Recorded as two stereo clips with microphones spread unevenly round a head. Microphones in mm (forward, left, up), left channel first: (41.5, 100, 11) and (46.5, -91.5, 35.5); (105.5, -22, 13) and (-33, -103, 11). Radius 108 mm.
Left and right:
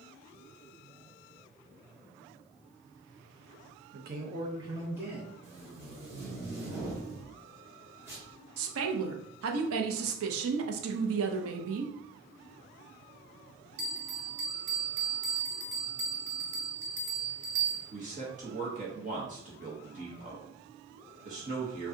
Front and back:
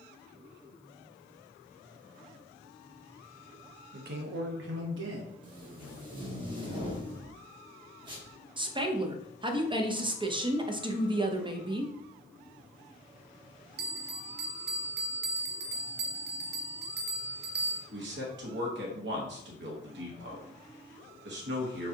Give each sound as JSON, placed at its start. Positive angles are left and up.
{"t": 3.9, "sound": "a man speaking", "azimuth_deg": -130, "distance_m": 0.8}
{"t": 5.4, "sound": "tape being pulled", "azimuth_deg": -135, "distance_m": 1.3}
{"t": 8.6, "sound": "a woman speaking", "azimuth_deg": -85, "distance_m": 0.8}
{"t": 13.8, "sound": "a bell", "azimuth_deg": -130, "distance_m": 0.8}
{"t": 17.9, "sound": "a man speaking", "azimuth_deg": -145, "distance_m": 1.0}